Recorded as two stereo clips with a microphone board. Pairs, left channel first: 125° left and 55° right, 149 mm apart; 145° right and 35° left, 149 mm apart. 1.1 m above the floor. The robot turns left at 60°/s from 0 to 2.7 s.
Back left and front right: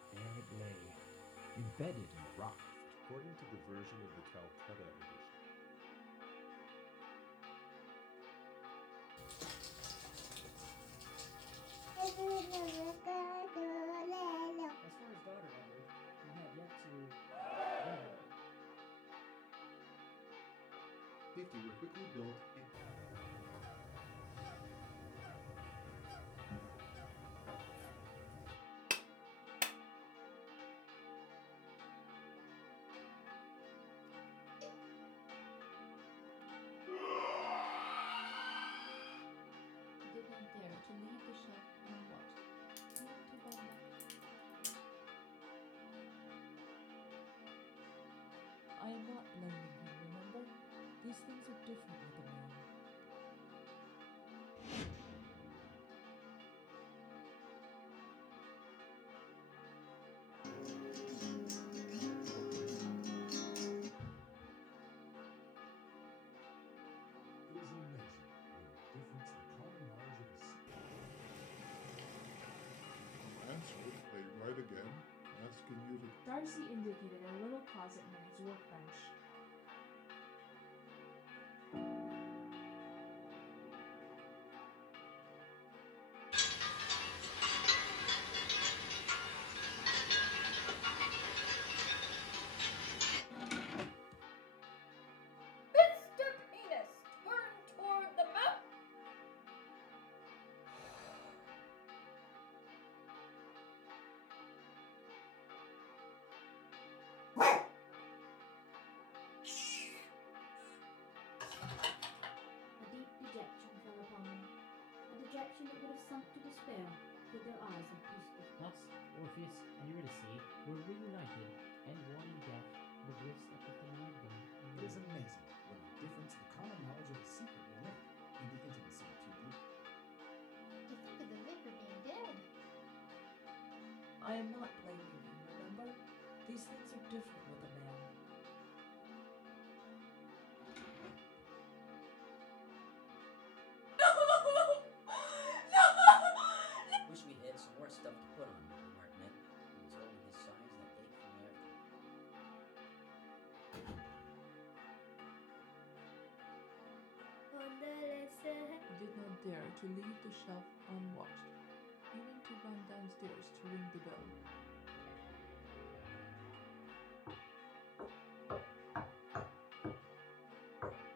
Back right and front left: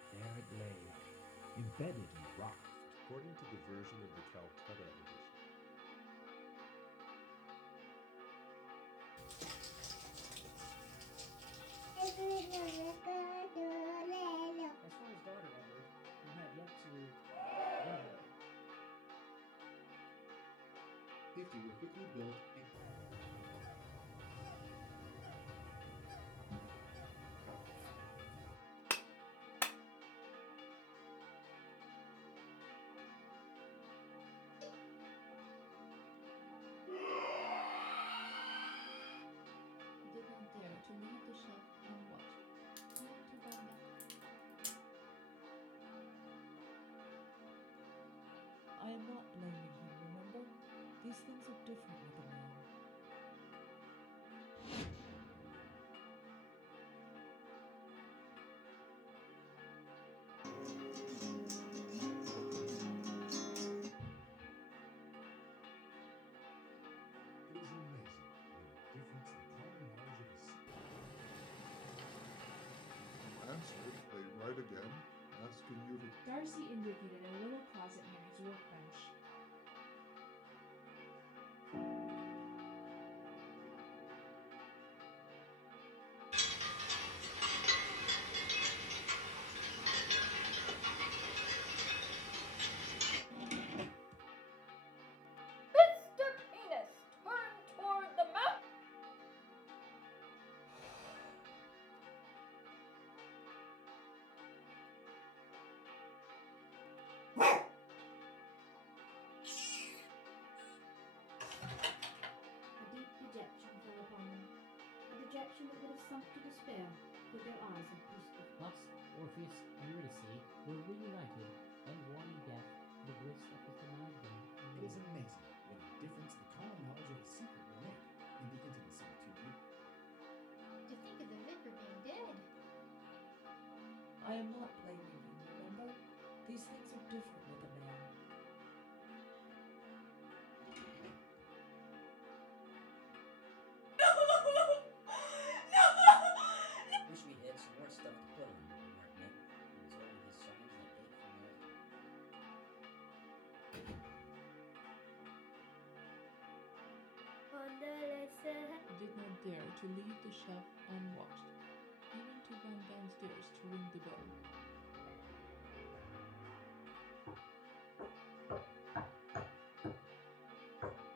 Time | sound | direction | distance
0.1 | a man speaking | 35° right | 0.6 m
3.0 | a man speaking | 95° right | 0.7 m
9.2 | crumpling | 70° left | 3 m
12.0 | singing | 165° right | 0.9 m
14.8 | a man speaking | 15° right | 0.8 m
17.3 | a shout | 145° right | 1.7 m
21.4 | a man speaking | 25° left | 2.5 m
22.7 | a bird | 50° left | 2.5 m
28.9 | a clap | 70° right | 0.8 m
34.6 | a cowbell | 100° right | 2 m
36.9 | a shout | 150° right | 2 m
40.0 | a woman speaking | 75° left | 1.9 m
42.8 | a crack | 90° left | 1.7 m
48.8 | a woman speaking | straight ahead | 0.8 m
54.6 | a whoosh | 165° left | 1.2 m
60.4 | a guitar | 105° left | 1.4 m
64.0 | a cupboard door | 35° left | 2.5 m
67.5 | a man speaking | 60° left | 3.5 m
70.7 | boiling | 90° right | 1.3 m
73.0 | a man speaking | 150° left | 0.9 m
76.2 | a woman speaking | 50° left | 1.2 m
81.7 | a piano | 55° left | 2 m
86.3 | a chime | 75° left | 3 m
93.3 | a drawer | 35° left | 0.7 m
95.7 | a shout | 115° left | 0.9 m
100.6 | breathing | 75° left | 3 m
107.4 | a dog barking | 60° left | 2 m
109.4 | a baby crying | 95° right | 1.5 m
111.4 | typing on a keyboard | 70° left | 2 m
112.8 | a woman speaking | 65° left | 3 m
118.6 | a man speaking | 95° left | 0.8 m
124.8 | a man speaking | 55° left | 1.3 m
130.9 | a woman speaking | 165° right | 2.5 m
134.2 | a woman speaking | 40° left | 2.5 m
140.6 | a drawer | 40° left | 1.5 m
144.0 | a scream | straight behind | 1.2 m
147.1 | a man speaking | 35° left | 2.5 m
153.7 | a thud | 55° left | 4 m
157.5 | singing | 115° left | 0.8 m
158.9 | a woman speaking | 55° left | 1.0 m
164.2 | a piano | 105° left | 1.7 m
167.3 | knocking | 25° left | 2 m